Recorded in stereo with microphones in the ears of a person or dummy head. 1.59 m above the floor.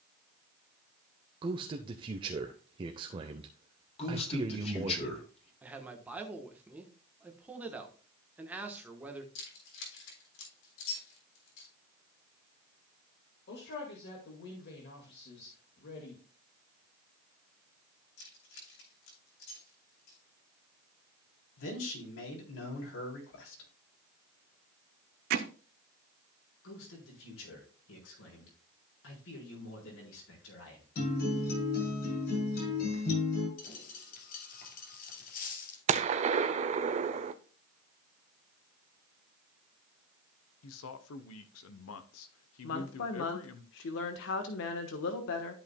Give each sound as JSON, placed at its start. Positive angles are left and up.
{"t": 1.4, "sound": "a man speaking", "side_deg": -30, "distance_m": 0.7}
{"t": 4.0, "sound": "a man speaking", "side_deg": 30, "distance_m": 3.5}
{"t": 5.6, "sound": "a man speaking", "side_deg": -15, "distance_m": 1.1}
{"t": 9.3, "sound": "keys jangling", "side_deg": 75, "distance_m": 3.5}
{"t": 13.5, "sound": "a man speaking", "side_deg": 65, "distance_m": 2.0}
{"t": 18.2, "sound": "keys jangling", "side_deg": 70, "distance_m": 3.0}
{"t": 21.6, "sound": "a man speaking", "side_deg": 80, "distance_m": 3.0}
{"t": 25.3, "sound": "hammering", "side_deg": -55, "distance_m": 0.8}
{"t": 26.6, "sound": "a man speaking", "side_deg": 75, "distance_m": 4.0}
{"t": 30.9, "sound": "a guitar", "side_deg": 50, "distance_m": 6.0}
{"t": 33.6, "sound": "a dropped coin", "side_deg": 45, "distance_m": 3.0}
{"t": 35.9, "sound": "a gunshot", "side_deg": -40, "distance_m": 0.6}
{"t": 40.6, "sound": "a man speaking", "side_deg": 85, "distance_m": 0.8}
{"t": 42.6, "sound": "a woman speaking", "side_deg": 65, "distance_m": 1.2}